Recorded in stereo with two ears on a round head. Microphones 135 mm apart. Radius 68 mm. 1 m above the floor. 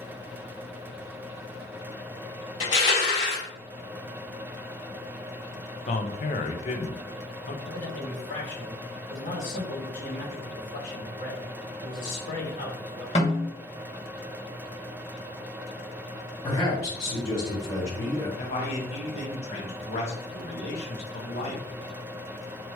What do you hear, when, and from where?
2.6 s crushing: 50° left (ahead or behind), 1.7 m
5.9 s a man speaking: 45° left (ahead or behind), 0.6 m
7.7 s a man speaking: 50° left (ahead or behind), 1.8 m
13.2 s a snare drum: 40° left (ahead or behind), 2 m
16.4 s a man speaking: 40° left (ahead or behind), 2 m
18.4 s a man speaking: 40° left (ahead or behind), 1.4 m